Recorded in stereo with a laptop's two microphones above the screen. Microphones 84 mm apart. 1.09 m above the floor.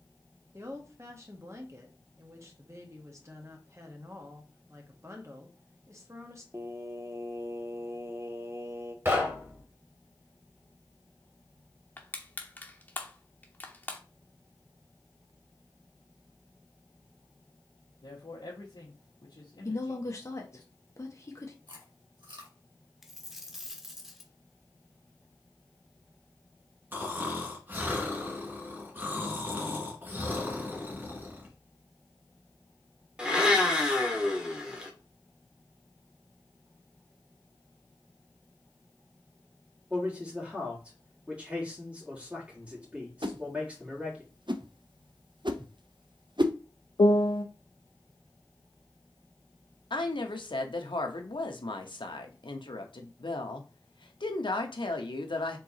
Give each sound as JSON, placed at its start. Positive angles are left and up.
{"t": 0.5, "sound": "a woman speaking", "side_deg": -35, "distance_m": 1.7}
{"t": 6.5, "sound": "singing", "side_deg": -35, "distance_m": 0.6}
{"t": 9.1, "sound": "knocking", "side_deg": -30, "distance_m": 0.9}
{"t": 12.0, "sound": "crushing", "side_deg": 25, "distance_m": 0.7}
{"t": 18.0, "sound": "a man speaking", "side_deg": 65, "distance_m": 1.7}
{"t": 19.6, "sound": "a woman speaking", "side_deg": 40, "distance_m": 1.5}
{"t": 21.7, "sound": "chewing", "side_deg": -75, "distance_m": 1.9}
{"t": 23.0, "sound": "a dropped coin", "side_deg": -5, "distance_m": 0.6}
{"t": 26.9, "sound": "snoring", "side_deg": -25, "distance_m": 2.0}
{"t": 33.2, "sound": "a blender", "side_deg": -10, "distance_m": 1.7}
{"t": 39.9, "sound": "a man speaking", "side_deg": -15, "distance_m": 2.0}
{"t": 43.2, "sound": "a whoosh", "side_deg": -70, "distance_m": 0.5}
{"t": 47.0, "sound": "a piano", "side_deg": 85, "distance_m": 0.5}
{"t": 49.9, "sound": "a woman speaking", "side_deg": 80, "distance_m": 1.0}